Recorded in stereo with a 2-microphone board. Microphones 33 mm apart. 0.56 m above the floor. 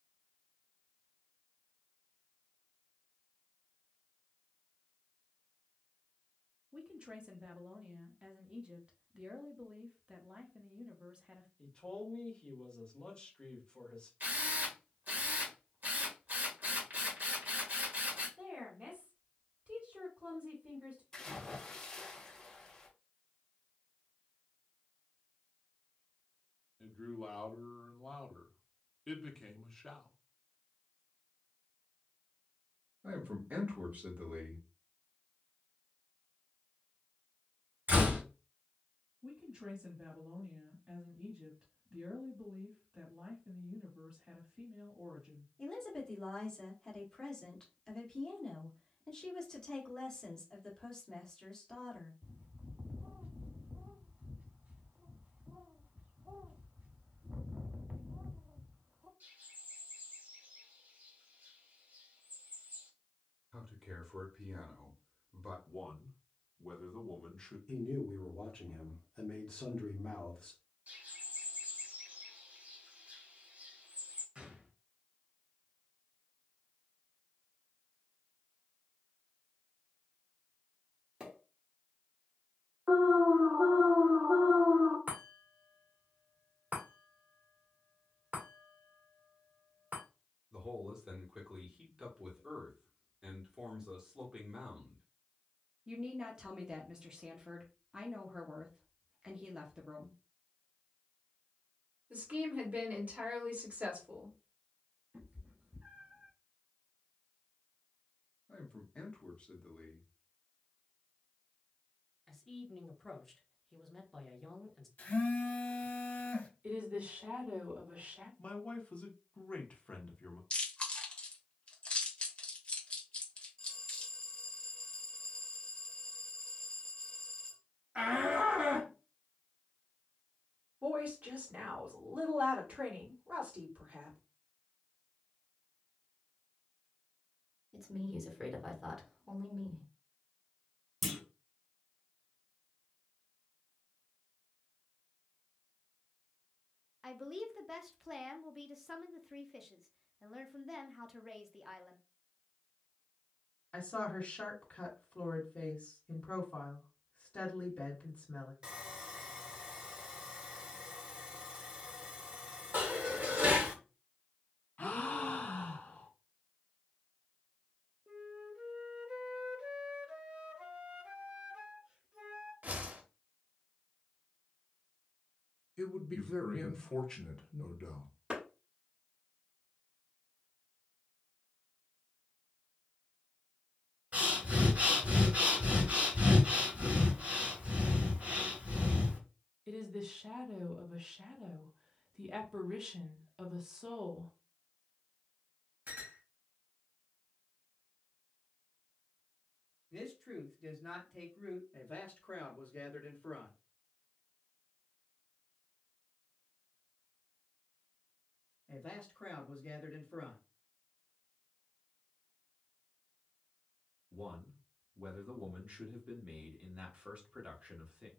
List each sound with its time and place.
6.7 s a woman speaking: 30° right (ahead or behind), 0.7 m
11.6 s a man speaking: 30° left (ahead or behind), 1.1 m
14.2 s a drill: 65° right (ahead or behind), 1.6 m
18.4 s a woman speaking: 55° right (ahead or behind), 2.0 m
21.1 s a splash: 20° left (ahead or behind), 1.0 m
26.8 s a man speaking: 15° left (ahead or behind), 0.7 m
33.0 s a man speaking: 60° right (ahead or behind), 1.5 m
37.9 s a door slam: 65° right (ahead or behind), 2 m
39.2 s a woman speaking: 25° right (ahead or behind), 1.3 m
45.6 s a woman speaking: 20° left (ahead or behind), 1.3 m
52.2 s a bird: 45° right (ahead or behind), 0.7 m
59.2 s a bird: 65° right (ahead or behind), 1.2 m
63.5 s a man speaking: 10° right (ahead or behind), 0.8 m
65.7 s a man speaking: 25° left (ahead or behind), 0.9 m
67.7 s a man speaking: 25° left (ahead or behind), 0.8 m
70.9 s a bird: 55° right (ahead or behind), 1.5 m
74.3 s a gunshot: 40° right (ahead or behind), 1.6 m
81.2 s a pop: 30° right (ahead or behind), 1.1 m
82.9 s an alarm: 45° right (ahead or behind), 1.1 m
85.1 s a chime: 55° right (ahead or behind), 2 m
90.5 s a man speaking: 20° right (ahead or behind), 1.2 m
95.9 s a woman speaking: 20° right (ahead or behind), 0.7 m
102.1 s a woman speaking: 50° right (ahead or behind), 1.6 m
105.1 s a cat meowing: 55° right (ahead or behind), 1.6 m
108.5 s a man speaking: 35° left (ahead or behind), 0.9 m
112.3 s a man speaking: 5° left (ahead or behind), 0.9 m
115.0 s a phone buzzing: 50° left (ahead or behind), 1.4 m
116.6 s a woman speaking: 50° right (ahead or behind), 1.9 m
118.4 s a man speaking: 40° left (ahead or behind), 0.9 m
120.5 s chewing: 35° left (ahead or behind), 1.0 m
123.6 s a bell: 30° left (ahead or behind), 0.7 m
128.0 s a shout: 40° right (ahead or behind), 0.7 m
130.8 s a woman speaking: 50° right (ahead or behind), 1.6 m
137.7 s a woman speaking: 10° right (ahead or behind), 1.2 m
141.0 s a clunk: 5° right (ahead or behind), 1.0 m
147.0 s a woman speaking: 5° right (ahead or behind), 0.6 m
153.7 s a woman speaking: 40° left (ahead or behind), 1.3 m
158.6 s sawing: 25° right (ahead or behind), 0.9 m
162.7 s dishes clattering: 70° right (ahead or behind), 1.5 m
164.8 s a gasp: 60° left (ahead or behind), 1.4 m
168.1 s a flute: 25° right (ahead or behind), 0.6 m
172.6 s a whoosh: 45° right (ahead or behind), 0.6 m
175.8 s a man speaking: 20° left (ahead or behind), 0.8 m
178.3 s a clap: 40° right (ahead or behind), 1.3 m
184.1 s breathing: 50° right (ahead or behind), 2.5 m
189.7 s a woman speaking: 15° right (ahead or behind), 0.9 m
195.9 s a clink: 60° right (ahead or behind), 1.6 m
199.9 s a man speaking: centre (ahead or behind), 1.3 m
201.7 s a man speaking: 55° left (ahead or behind), 1.1 m
208.7 s a man speaking: 40° left (ahead or behind), 1.1 m
214.1 s a man speaking: 40° right (ahead or behind), 1.1 m